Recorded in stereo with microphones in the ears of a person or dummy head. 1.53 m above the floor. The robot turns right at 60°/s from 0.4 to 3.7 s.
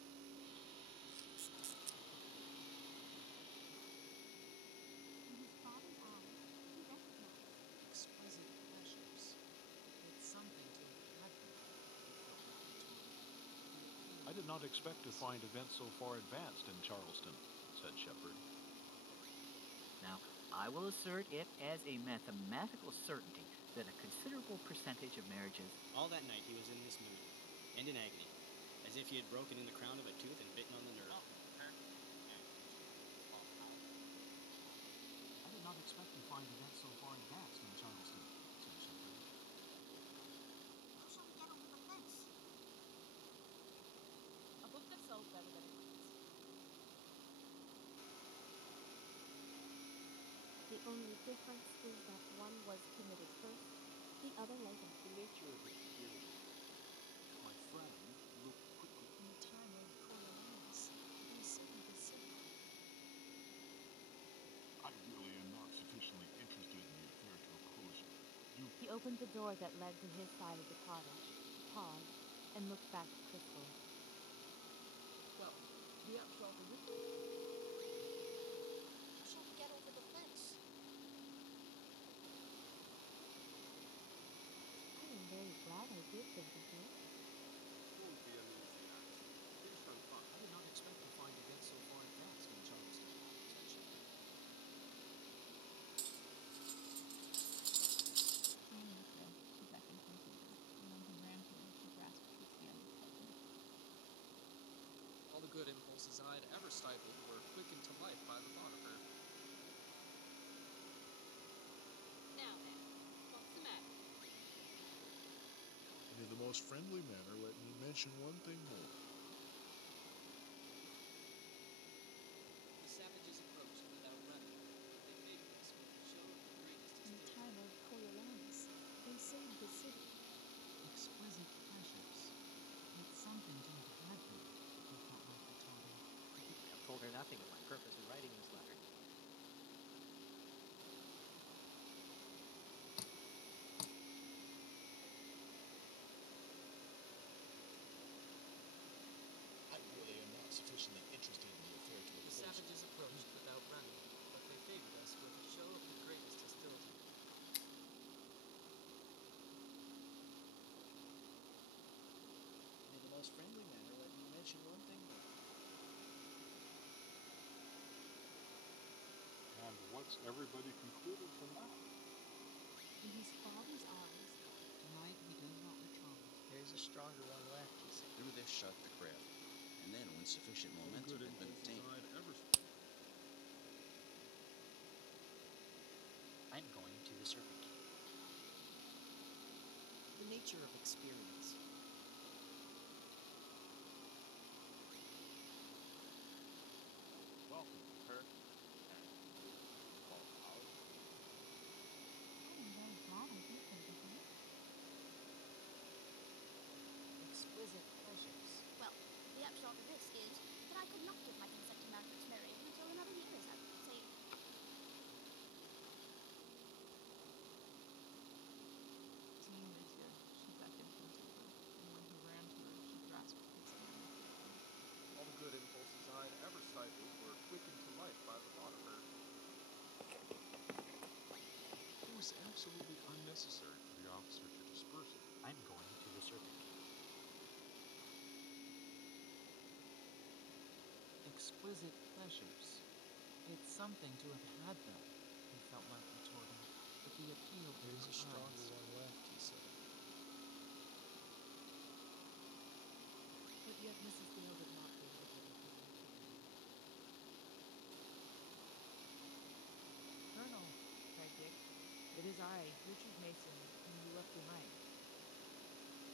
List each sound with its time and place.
1.1 s a camera shutter: 5° right (ahead or behind); by 2.0 s 45° right (ahead or behind)
5.3 s a woman speaking: 35° right (ahead or behind)
7.8 s a woman speaking: 90° right
14.3 s a man speaking: 10° left (ahead or behind)
20.0 s a man speaking: 5° right (ahead or behind)
25.9 s a man speaking: 70° right (ahead or behind)
31.1 s a man speaking: 85° right
35.4 s a man speaking: 25° left (ahead or behind)
41.0 s a woman speaking: 80° left
44.6 s a woman speaking: 25° right (ahead or behind)
50.7 s a woman speaking: 20° right (ahead or behind)
55.0 s a man speaking: 5° right (ahead or behind)
57.4 s a man speaking: 65° right (ahead or behind)
59.2 s a woman speaking: 85° right
64.8 s a man speaking: 15° left (ahead or behind)
68.8 s a woman speaking: 5° right (ahead or behind)
75.4 s a woman speaking: 65° right (ahead or behind)
76.9 s a phone ringing: 20° left (ahead or behind)
79.2 s a woman speaking: 50° right (ahead or behind)
85.0 s a woman speaking: 20° right (ahead or behind)
88.0 s a man speaking: 55° right (ahead or behind)
90.3 s a man speaking: 70° right (ahead or behind)
96.0 s cutlery clinking: 25° right (ahead or behind)
98.7 s a woman speaking: 45° left (ahead or behind)
105.3 s a man speaking: 80° right
112.3 s a woman speaking: 70° left (ahead or behind)
116.1 s a man speaking: 75° left (ahead or behind)
122.8 s a man speaking: 60° right (ahead or behind)
127.0 s a woman speaking: 45° left (ahead or behind)
130.8 s a woman speaking: 85° right
136.6 s a man speaking: 15° left (ahead or behind)
143.0 s dripping: 50° left (ahead or behind)
149.7 s a man speaking: 50° right (ahead or behind)
152.2 s a man speaking: 85° right
157.5 s a finger snap: 60° left (ahead or behind)
162.8 s a man speaking: 55° left (ahead or behind)
169.5 s a man speaking: 10° left (ahead or behind)
173.0 s a woman speaking: 65° right (ahead or behind)
174.8 s a woman speaking: 20° left (ahead or behind)
176.5 s a man speaking: 10° right (ahead or behind)
178.2 s a man speaking: 55° left (ahead or behind)
180.8 s a man speaking: 45° left (ahead or behind)
182.5 s hammering: 40° right (ahead or behind)
186.5 s a man speaking: 5° right (ahead or behind)
190.2 s a man speaking: 75° right (ahead or behind)
197.5 s a man speaking: 35° left (ahead or behind)
202.4 s a woman speaking: 55° right (ahead or behind)
207.2 s a woman speaking: 15° right (ahead or behind)
208.8 s a woman speaking: 65° right (ahead or behind)
214.3 s a thud: 60° left (ahead or behind)
219.4 s a woman speaking: 80° right
225.2 s a man speaking: 15° right (ahead or behind)
230.0 s footsteps: 5° right (ahead or behind); by 232.9 s 25° right (ahead or behind)
232.1 s a man speaking: 20° left (ahead or behind)
235.4 s a man speaking: 15° left (ahead or behind)
241.2 s a woman speaking: 20° right (ahead or behind)
247.8 s a man speaking: 40° right (ahead or behind)
253.7 s a woman speaking: 45° right (ahead or behind)
260.4 s a woman speaking: 70° left (ahead or behind)